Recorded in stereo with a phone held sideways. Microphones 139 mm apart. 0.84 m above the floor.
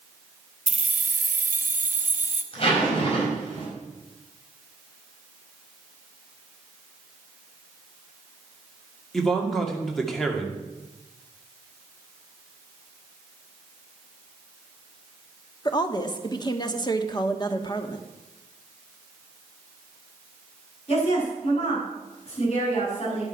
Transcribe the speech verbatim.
Yvonne got into the carriage. For all this, it became necessary to call another parliament. Yes, yes, Mama. Snegeria suddenly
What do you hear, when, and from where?
0.7 s keys jangling: 50° right (ahead or behind), 0.6 m; by 2.4 s 65° right (ahead or behind), 1.1 m
2.5 s a zipper: 40° left (ahead or behind), 4.5 m
9.1 s a man speaking: centre (ahead or behind), 2.5 m
15.7 s a woman speaking: 30° left (ahead or behind), 1.2 m
20.9 s a woman speaking: 45° left (ahead or behind), 7.5 m